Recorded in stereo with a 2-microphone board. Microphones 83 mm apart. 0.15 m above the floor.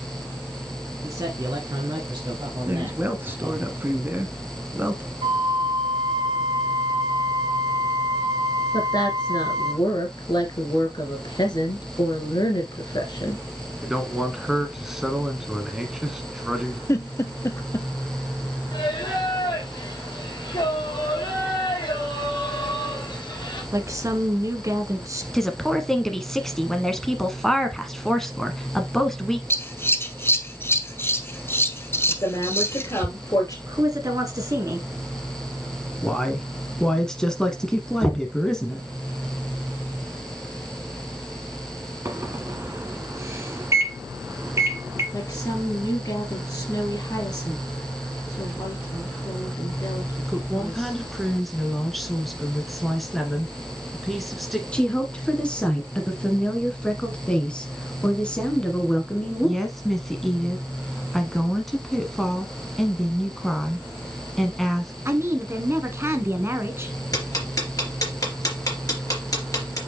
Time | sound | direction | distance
1.0 | a man speaking | 35° right (ahead or behind) | 1.4 m
2.7 | a man speaking | 25° right (ahead or behind) | 1.2 m
5.2 | a flute | 60° right (ahead or behind) | 0.5 m
8.7 | a woman speaking | 60° left (ahead or behind) | 2.5 m
13.8 | a man speaking | 5° right (ahead or behind) | 1.6 m
16.9 | a giggle | 35° left (ahead or behind) | 0.6 m
18.7 | singing | 60° left (ahead or behind) | 2.5 m
23.7 | a woman speaking | 40° right (ahead or behind) | 1.3 m
25.3 | a woman speaking | 5° left (ahead or behind) | 1.3 m
29.5 | scissors | 30° left (ahead or behind) | 0.6 m
32.1 | a woman speaking | 40° left (ahead or behind) | 3.5 m
33.7 | a woman speaking | 45° right (ahead or behind) | 2.5 m
36.0 | a man speaking | 5° left (ahead or behind) | 1.0 m
38.0 | knocking | 20° left (ahead or behind) | 1.6 m
42.0 | a microwave | 35° right (ahead or behind) | 1.5 m
45.1 | a woman speaking | 35° left (ahead or behind) | 3.5 m
50.3 | a woman speaking | centre (ahead or behind) | 2 m
54.7 | a woman speaking | 15° left (ahead or behind) | 1.7 m
59.4 | a woman speaking | 5° left (ahead or behind) | 1.0 m
65.0 | a woman speaking | 30° right (ahead or behind) | 1.2 m
67.1 | ticking | 45° left (ahead or behind) | 3 m